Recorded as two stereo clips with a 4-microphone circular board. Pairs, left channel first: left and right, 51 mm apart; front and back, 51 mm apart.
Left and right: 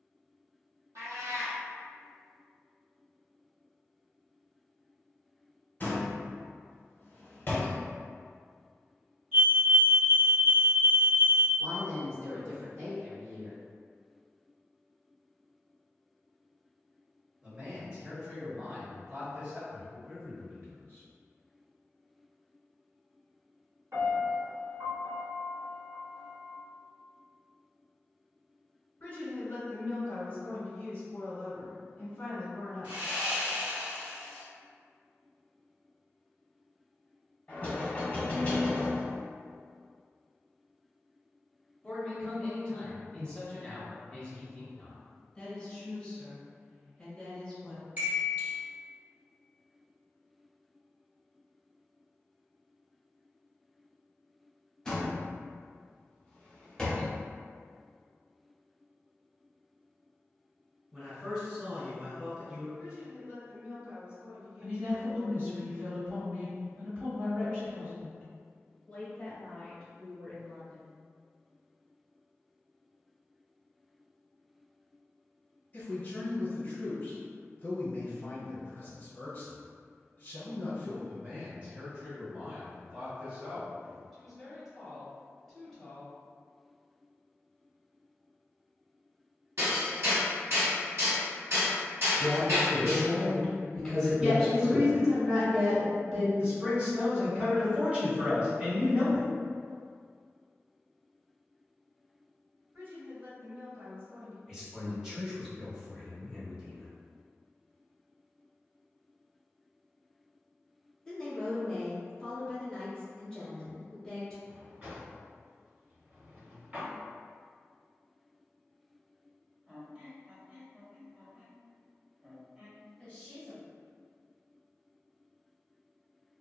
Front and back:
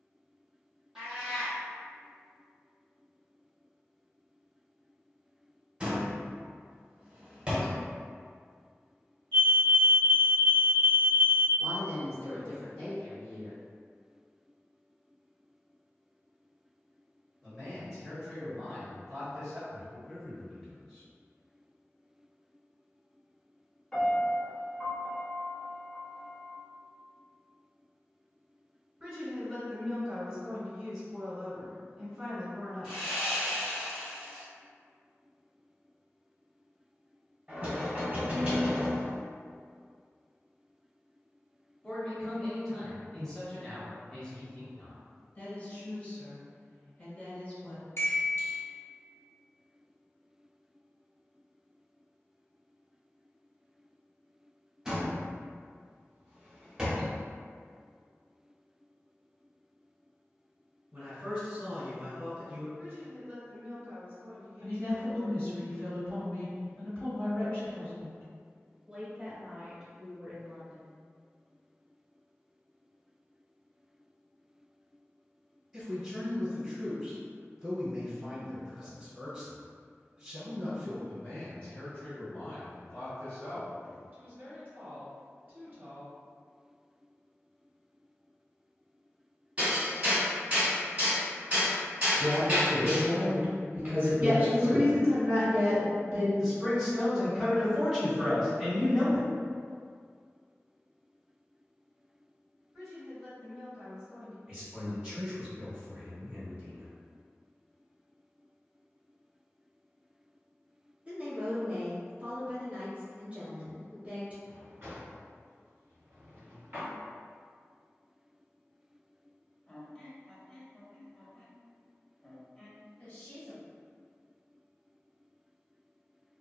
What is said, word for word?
Why then is there a different date every year? A man's hair trader mind thought this up. I hope everybody does. Bridget had let the milk I was going to use boil over and finally burn up. Ford may come any time in such an hour as ye think not. That is true, sir, and that is what... When I first saw you, I thought that you were... Bridget had let the milk I was going to use... And he left all misery fell upon me and upon my wretched husband. Late that night, we were in London. If we journey with the troops, though we may find their presence irksome, shall we not feel... A man's hair trader mind thought this out. He was very tall, too tall. Blackest the day went, because it yet was the cool. Seasons have not yet been... The spring snows uncovered a fortune for us, and you know it. Bridget had let the milk I was going to... A splendid church was built for him in Medina. Then they rode away, followed by the knights and gentlemen who begged... A schism.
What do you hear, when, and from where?
0.9 s a cat meowing: 100° right, 1.0 m
5.8 s a door slam: 125° left, 0.8 m
9.3 s a fire alarm: 30° right, 2.0 m
11.6 s a woman speaking: 85° right, 1.6 m
17.4 s a man speaking: 80° right, 1.2 m
19.7 s a man speaking: 80° right, 1.9 m
23.9 s a piano: 85° right, 1.5 m
29.0 s a woman speaking: 120° left, 1.3 m
32.8 s sawing: 115° right, 1.7 m
37.5 s knocking: 135° left, 1.1 m
41.8 s a man speaking: 60° left, 0.9 m
45.4 s a woman speaking: 30° left, 1.2 m
48.0 s a chime: 30° right, 0.9 m
54.9 s a door slam: 140° left, 0.7 m
60.9 s a man speaking: 160° right, 1.7 m
62.8 s a woman speaking: 145° right, 1.7 m
64.6 s a woman speaking: 60° right, 1.9 m
68.9 s a woman speaking: 140° left, 1.0 m
75.7 s a man speaking: 115° left, 1.3 m
81.1 s a man speaking: 45° right, 1.4 m
84.1 s a woman speaking: straight behind, 1.1 m
89.6 s hammering: 120° right, 1.4 m
92.2 s a woman speaking: 165° left, 1.1 m
94.2 s a woman speaking: 160° right, 1.4 m
96.4 s a man speaking: 95° right, 1.3 m
102.7 s a woman speaking: 100° right, 1.7 m
104.5 s a man speaking: 145° right, 1.3 m
111.0 s a woman speaking: 155° left, 0.9 m
114.5 s a drawer: 145° right, 1.2 m
119.7 s a squeak: 65° right, 0.7 m
123.0 s a woman speaking: 15° left, 1.0 m